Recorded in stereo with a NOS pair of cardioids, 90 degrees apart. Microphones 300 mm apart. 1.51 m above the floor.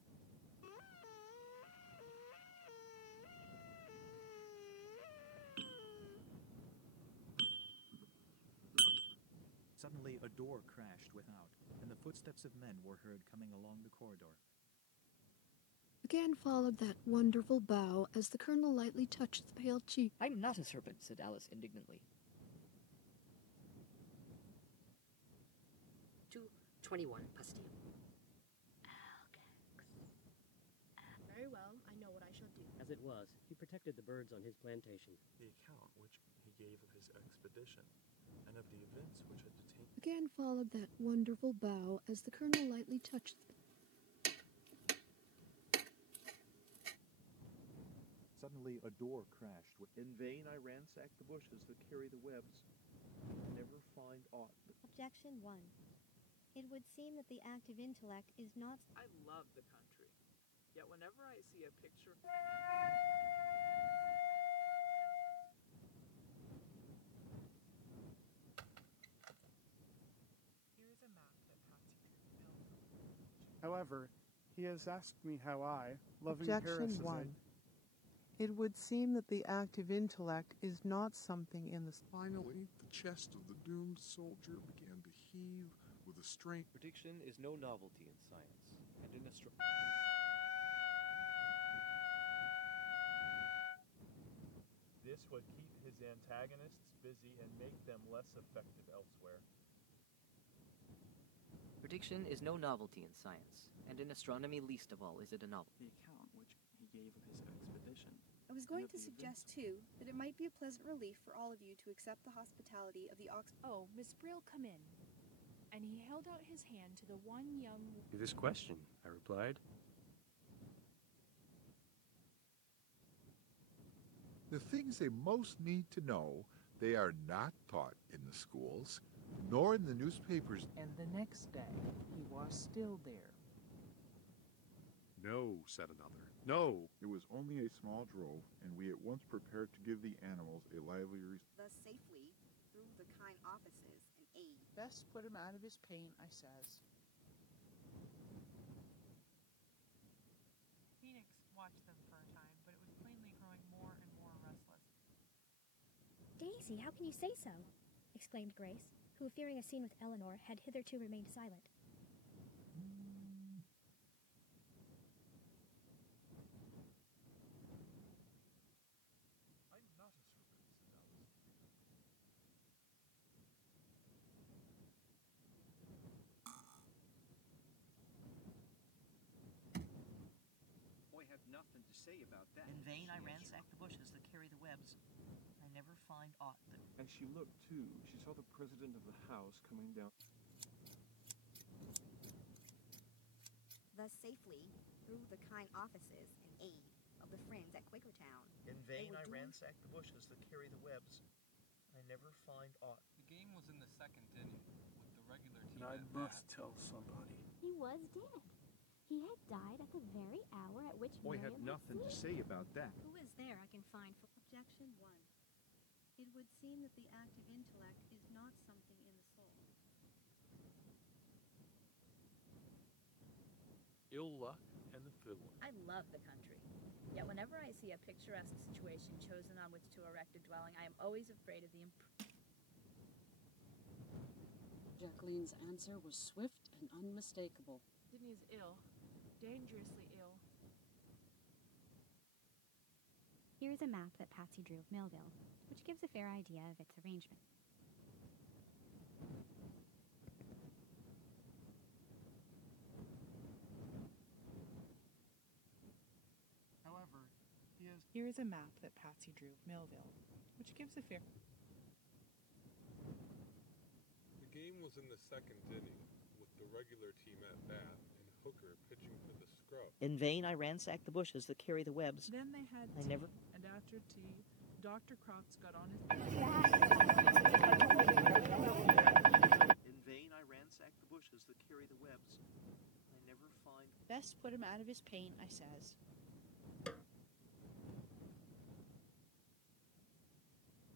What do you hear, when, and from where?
0.6 s a squeak: 55° left
5.6 s a bell: 60° right
9.8 s a man speaking: 45° right
16.0 s a woman speaking: 60° left
20.2 s a man speaking: 25° left
26.3 s a man speaking: 45° right
28.8 s whispering: 40° left
31.3 s a woman speaking: 40° right
32.8 s a man speaking: 45° left
35.4 s a man speaking: 55° right
40.0 s a woman speaking: 30° right
42.5 s chopping: 45° right
48.4 s a man speaking: 10° right
50.0 s a man speaking: 30° right
54.8 s a woman speaking: 25° left
59.0 s a woman speaking: 60° left
62.2 s a flute: 50° left
68.6 s a squeak: 65° right
70.8 s a woman speaking: 55° right
73.6 s a man speaking: 10° right
76.3 s a woman speaking: 10° left
82.1 s a man speaking: 50° left
86.7 s a man speaking: 25° right
89.6 s a trumpet: 65° left
95.0 s a man speaking: 70° right
101.8 s a man speaking: 70° right
105.8 s a man speaking: 70° left
108.5 s a woman speaking: 30° right
113.6 s a woman speaking: 30° right
118.1 s a man speaking: 65° right
124.5 s a man speaking: 55° right
130.8 s a woman speaking: 10° right
135.2 s a man speaking: 45° left
137.0 s a man speaking: 45° right
141.5 s a woman speaking: 60° right
144.8 s a woman speaking: 10° left
146.6 s keys jangling: 5° right
151.0 s a woman speaking: 70° right
156.4 s a woman speaking: 25° left
162.7 s a phone buzzing: 20° right
169.7 s a man speaking: 55° right
176.5 s cutlery clinking: 70° right
179.7 s a thud: 35° right
181.1 s a man speaking: 60° left
182.7 s a man speaking: 60° right
187.0 s a man speaking: 70° right
190.2 s scissors: 15° right
193.9 s a woman speaking: 70° left
198.7 s a man speaking: 40° left
203.2 s a man speaking: 65° right
205.8 s a man speaking: 5° left
207.6 s a woman speaking: 60° left
211.2 s a man speaking: 50° left
213.0 s a woman speaking: 60° left
214.4 s a woman speaking: 45° left
224.1 s a man speaking: 5° left
225.6 s a woman speaking: 35° right
232.2 s crushing: 40° right
235.0 s a woman speaking: 15° left
238.1 s a woman speaking: 50° right
243.6 s a woman speaking: 65° right
250.3 s running footsteps: 30° left
256.8 s a man speaking: 70° right
258.1 s a woman speaking: 25° right
261.3 s breathing: 50° left
264.4 s a man speaking: 35° left
270.0 s a man speaking: 25° left
272.3 s a woman speaking: 45° right
276.1 s tapping: 25° right
279.8 s a man speaking: 70° left
284.1 s a woman speaking: 25° right
286.9 s a snare drum: 5° left